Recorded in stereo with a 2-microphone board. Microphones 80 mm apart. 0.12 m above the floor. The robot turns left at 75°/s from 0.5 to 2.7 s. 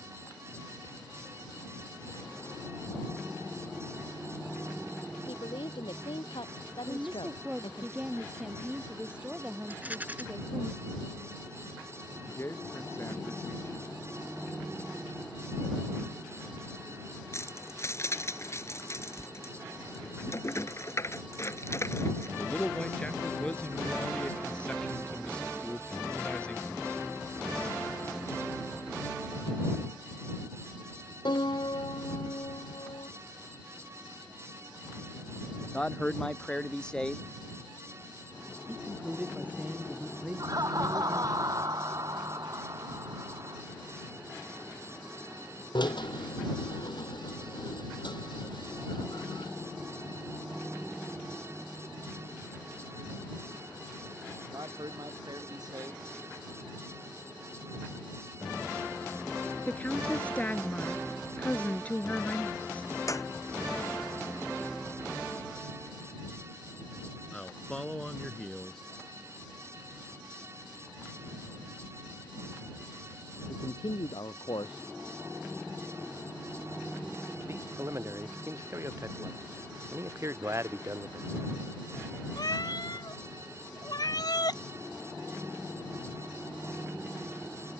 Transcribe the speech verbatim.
He believed in the clean-cut, sudden When Mister Ford began his campaign to restore the home streets to their clean. He gave Prince Andrew The Little White Jacket was in reality a concession to Mister Ford's unionizing God heard my prayer to be saved. He concluded by saying that he placed God heard my prayer to be saved. The Countess Dagmar, cousin to Her Highness. Follow on your heels. We continued our course. These preliminaries seem stereotype-like, and he appeared glad to be done with it.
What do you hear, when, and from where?
5.3 s a woman speaking: 80° left
6.9 s a woman speaking: 15° right (ahead or behind)
9.7 s a rattle: 20° right (ahead or behind)
12.3 s a man speaking: 30° left (ahead or behind)
17.3 s keys jangling: 35° left (ahead or behind)
22.4 s a man speaking: 15° left (ahead or behind)
31.2 s a piano: 75° left (ahead or behind)
35.7 s a man speaking: 10° left (ahead or behind)
38.7 s a man speaking: 20° right (ahead or behind)
40.4 s laughter: 50° right (ahead or behind)
45.8 s a drill: 70° left (ahead or behind)
54.5 s a man speaking: 60° right (ahead or behind)
59.7 s a woman speaking: 20° left (ahead or behind)
63.1 s a clap: 40° left (ahead or behind)
67.3 s a man speaking: 10° left (ahead or behind)
73.5 s a man speaking: 70° left (ahead or behind)
77.5 s a man speaking: 35° right (ahead or behind)
82.4 s a cat meowing: 55° left (ahead or behind)